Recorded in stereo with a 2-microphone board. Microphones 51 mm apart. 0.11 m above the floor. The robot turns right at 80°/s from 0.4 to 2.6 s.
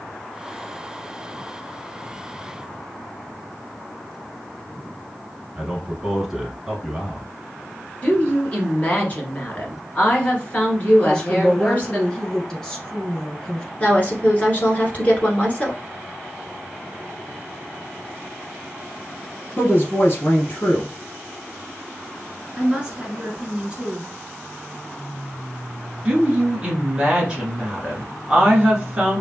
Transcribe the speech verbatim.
I don't propose to help you out. Do you imagine, madam, I have found you As a for hair worse than... He looked extremely uncomfortable. Now I suppose I shall have to get one myself. Hilda's voice rang true. I must have your opinion too. Do you imagine, madam, I have found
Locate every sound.
5.5 s a man speaking: 15° right (ahead or behind), 1.2 m
8.0 s a woman speaking: 30° left (ahead or behind), 1.4 m
11.0 s a woman speaking: 10° left (ahead or behind), 1.2 m
13.8 s a woman speaking: 30° left (ahead or behind), 1.3 m
19.6 s a woman speaking: 35° left (ahead or behind), 1.8 m
22.6 s a woman speaking: 20° right (ahead or behind), 1.1 m
26.1 s a woman speaking: 20° right (ahead or behind), 1.5 m